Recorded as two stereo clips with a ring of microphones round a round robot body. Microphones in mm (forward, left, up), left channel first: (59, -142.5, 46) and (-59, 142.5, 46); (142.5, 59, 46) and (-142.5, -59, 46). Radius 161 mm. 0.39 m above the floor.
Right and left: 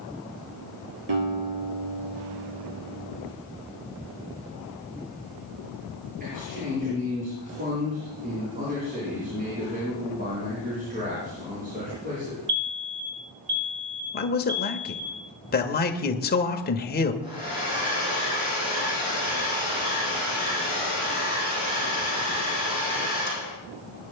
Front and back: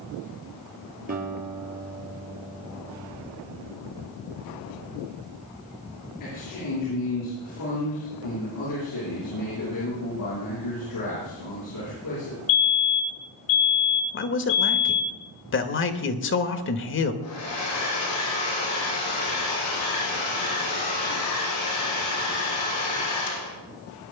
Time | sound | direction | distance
1.1 | a guitar | 140° left | 2 m
6.2 | a man speaking | 50° left | 8.5 m
12.5 | a fire alarm | 40° left | 9.5 m
14.1 | a man speaking | 15° right | 1.4 m
17.2 | a hair dryer | 40° left | 7 m